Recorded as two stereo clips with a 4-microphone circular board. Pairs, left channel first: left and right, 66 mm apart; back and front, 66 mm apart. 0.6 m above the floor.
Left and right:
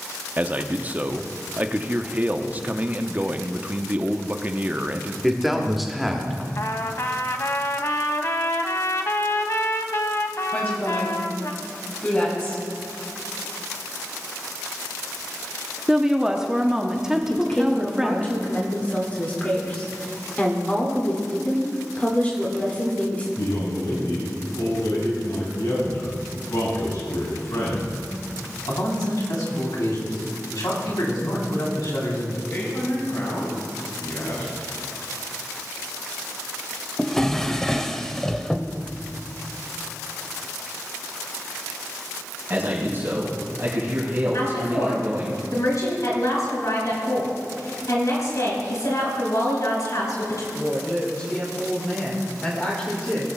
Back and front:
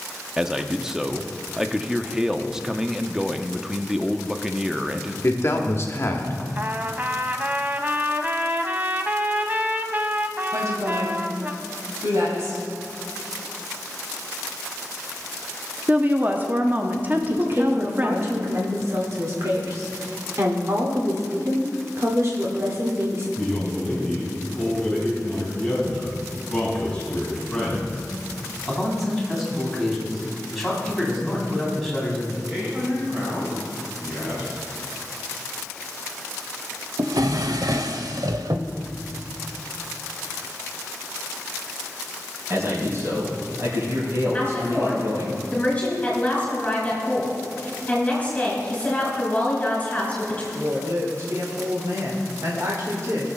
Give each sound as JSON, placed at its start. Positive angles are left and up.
{"t": 0.4, "sound": "a man speaking", "azimuth_deg": -70, "distance_m": 0.6}
{"t": 5.2, "sound": "a man speaking", "azimuth_deg": -175, "distance_m": 1.2}
{"t": 6.5, "sound": "a trumpet", "azimuth_deg": 55, "distance_m": 0.7}
{"t": 10.5, "sound": "a woman speaking", "azimuth_deg": 25, "distance_m": 3.5}
{"t": 15.9, "sound": "a woman speaking", "azimuth_deg": -20, "distance_m": 0.8}
{"t": 17.3, "sound": "a woman speaking", "azimuth_deg": 25, "distance_m": 1.8}
{"t": 23.4, "sound": "a man speaking", "azimuth_deg": 105, "distance_m": 4.5}
{"t": 28.7, "sound": "a man speaking", "azimuth_deg": 90, "distance_m": 3.5}
{"t": 32.5, "sound": "a man speaking", "azimuth_deg": 60, "distance_m": 3.0}
{"t": 37.0, "sound": "a drawer", "azimuth_deg": 10, "distance_m": 0.7}
{"t": 42.5, "sound": "a man speaking", "azimuth_deg": -40, "distance_m": 4.0}
{"t": 44.3, "sound": "a woman speaking", "azimuth_deg": 110, "distance_m": 4.0}
{"t": 50.5, "sound": "a woman speaking", "azimuth_deg": 20, "distance_m": 2.5}